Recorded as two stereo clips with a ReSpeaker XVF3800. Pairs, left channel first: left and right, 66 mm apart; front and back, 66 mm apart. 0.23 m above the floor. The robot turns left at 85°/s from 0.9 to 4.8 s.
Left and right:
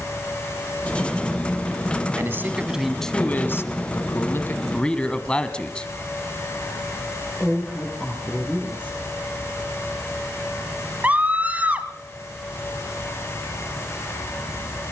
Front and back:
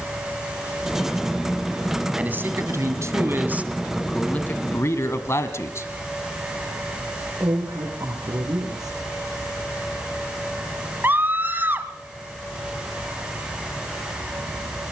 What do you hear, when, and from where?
2.2 s a man speaking: 115° right, 1.4 m; by 5.9 s 20° left, 1.4 m
7.4 s a woman speaking: 165° left, 6 m
11.0 s a scream: 140° right, 1.6 m